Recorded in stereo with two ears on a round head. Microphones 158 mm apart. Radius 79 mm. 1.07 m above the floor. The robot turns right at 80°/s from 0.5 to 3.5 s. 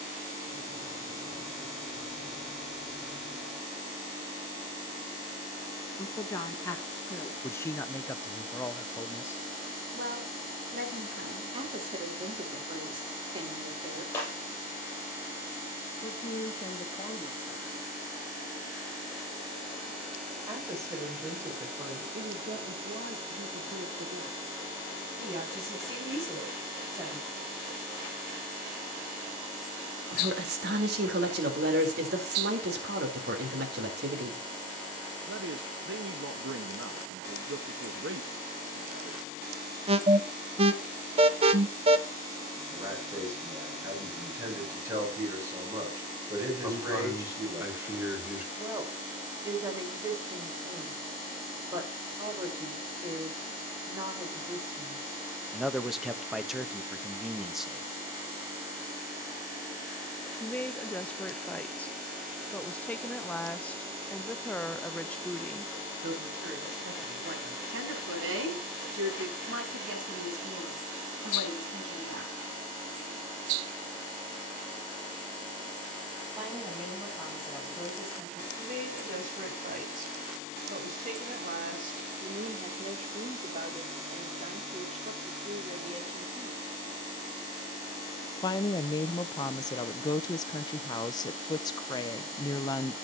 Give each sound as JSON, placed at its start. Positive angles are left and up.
{"t": 6.0, "sound": "a woman speaking", "side_deg": 20, "distance_m": 1.7}
{"t": 7.4, "sound": "a man speaking", "side_deg": 15, "distance_m": 0.6}
{"t": 9.9, "sound": "a woman speaking", "side_deg": -55, "distance_m": 4.5}
{"t": 11.5, "sound": "a woman speaking", "side_deg": -30, "distance_m": 4.0}
{"t": 14.1, "sound": "breaking glass", "side_deg": 15, "distance_m": 8.0}
{"t": 16.0, "sound": "a woman speaking", "side_deg": 25, "distance_m": 1.8}
{"t": 20.5, "sound": "a woman speaking", "side_deg": -15, "distance_m": 5.5}
{"t": 22.1, "sound": "a woman speaking", "side_deg": -60, "distance_m": 2.5}
{"t": 25.2, "sound": "a woman speaking", "side_deg": -15, "distance_m": 9.0}
{"t": 30.1, "sound": "a woman speaking", "side_deg": -65, "distance_m": 3.5}
{"t": 35.3, "sound": "a man speaking", "side_deg": -75, "distance_m": 1.3}
{"t": 39.9, "sound": "an alarm", "side_deg": -35, "distance_m": 1.0}
{"t": 42.7, "sound": "a man speaking", "side_deg": -15, "distance_m": 7.5}
{"t": 46.6, "sound": "a man speaking", "side_deg": -10, "distance_m": 5.0}
{"t": 48.6, "sound": "a woman speaking", "side_deg": -20, "distance_m": 4.5}
{"t": 55.5, "sound": "a man speaking", "side_deg": 0, "distance_m": 1.0}
{"t": 60.4, "sound": "a woman speaking", "side_deg": 10, "distance_m": 0.5}
{"t": 66.0, "sound": "a man speaking", "side_deg": -65, "distance_m": 6.5}
{"t": 67.7, "sound": "a woman speaking", "side_deg": -90, "distance_m": 7.0}
{"t": 69.5, "sound": "a woman speaking", "side_deg": -75, "distance_m": 7.0}
{"t": 76.4, "sound": "a woman speaking", "side_deg": -5, "distance_m": 7.0}
{"t": 78.6, "sound": "a woman speaking", "side_deg": -50, "distance_m": 6.0}
{"t": 82.2, "sound": "a woman speaking", "side_deg": -40, "distance_m": 3.0}
{"t": 88.4, "sound": "a woman speaking", "side_deg": 25, "distance_m": 0.6}